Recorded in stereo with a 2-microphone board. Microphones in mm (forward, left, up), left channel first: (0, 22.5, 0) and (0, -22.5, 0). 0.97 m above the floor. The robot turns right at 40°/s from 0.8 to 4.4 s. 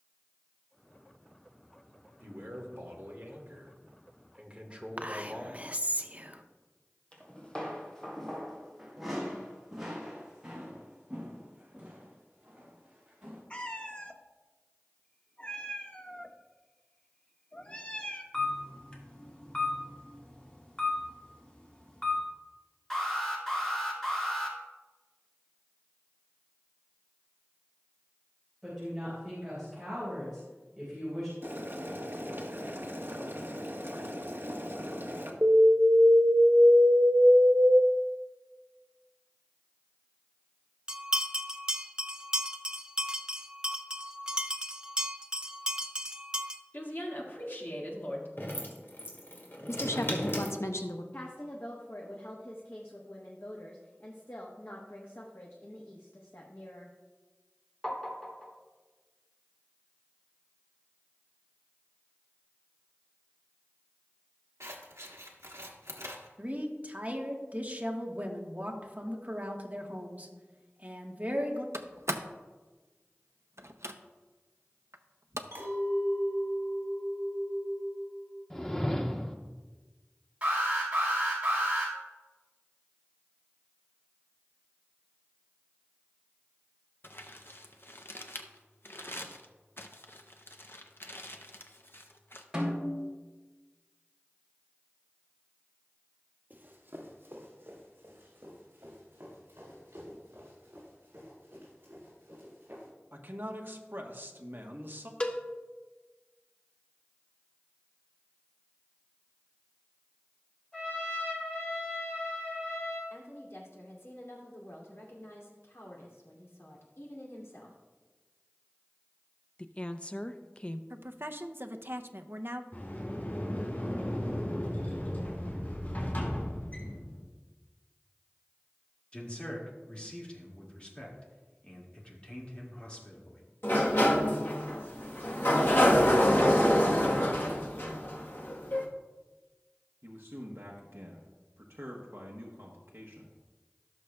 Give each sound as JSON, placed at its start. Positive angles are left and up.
{"t": 2.2, "sound": "a man speaking", "azimuth_deg": -115, "distance_m": 1.5}
{"t": 5.0, "sound": "whispering", "side_deg": -30, "distance_m": 0.7}
{"t": 7.1, "sound": "footsteps", "side_deg": 25, "distance_m": 1.8}
{"t": 13.5, "sound": "a cat meowing", "side_deg": 25, "distance_m": 0.8}
{"t": 18.3, "sound": "a camera shutter", "side_deg": 20, "distance_m": 1.7}
{"t": 22.9, "sound": "an alarm", "side_deg": 10, "distance_m": 2.5}
{"t": 28.6, "sound": "a woman speaking", "side_deg": -5, "distance_m": 4.5}
{"t": 31.4, "sound": "boiling", "side_deg": -55, "distance_m": 1.3}
{"t": 35.4, "sound": "an alarm", "side_deg": -45, "distance_m": 1.2}
{"t": 40.9, "sound": "a bell", "side_deg": -15, "distance_m": 0.5}
{"t": 46.7, "sound": "a woman speaking", "side_deg": 45, "distance_m": 1.8}
{"t": 48.4, "sound": "dripping", "side_deg": 50, "distance_m": 2.0}
{"t": 49.7, "sound": "a woman speaking", "side_deg": 75, "distance_m": 0.7}
{"t": 51.1, "sound": "a woman speaking", "side_deg": 60, "distance_m": 1.2}
{"t": 57.8, "sound": "tapping", "side_deg": 15, "distance_m": 1.5}
{"t": 64.6, "sound": "scissors", "side_deg": -85, "distance_m": 1.2}
{"t": 66.4, "sound": "a woman speaking", "side_deg": -35, "distance_m": 1.2}
{"t": 71.7, "sound": "a door slam", "side_deg": -75, "distance_m": 0.6}
{"t": 75.5, "sound": "a clink", "side_deg": -60, "distance_m": 4.5}
{"t": 78.5, "sound": "a whoosh", "side_deg": 15, "distance_m": 1.0}
{"t": 80.4, "sound": "an alarm", "side_deg": -30, "distance_m": 4.0}
{"t": 87.0, "sound": "crumpling", "side_deg": 55, "distance_m": 0.7}
{"t": 92.5, "sound": "a snare drum", "side_deg": -20, "distance_m": 2.5}
{"t": 96.5, "sound": "running footsteps", "side_deg": -40, "distance_m": 1.3}
{"t": 103.1, "sound": "a man speaking", "side_deg": -50, "distance_m": 1.2}
{"t": 105.2, "sound": "a cowbell", "side_deg": 25, "distance_m": 0.6}
{"t": 110.7, "sound": "a trumpet", "side_deg": 15, "distance_m": 4.5}
{"t": 113.1, "sound": "a woman speaking", "side_deg": 65, "distance_m": 2.5}
{"t": 119.6, "sound": "a woman speaking", "side_deg": 25, "distance_m": 0.5}
{"t": 120.9, "sound": "a woman speaking", "side_deg": -50, "distance_m": 0.6}
{"t": 122.7, "sound": "a sliding door", "side_deg": 45, "distance_m": 4.0}
{"t": 129.1, "sound": "a man speaking", "side_deg": 25, "distance_m": 2.0}
{"t": 133.6, "sound": "a sliding door", "side_deg": 50, "distance_m": 1.2}
{"t": 140.0, "sound": "a man speaking", "side_deg": -60, "distance_m": 1.0}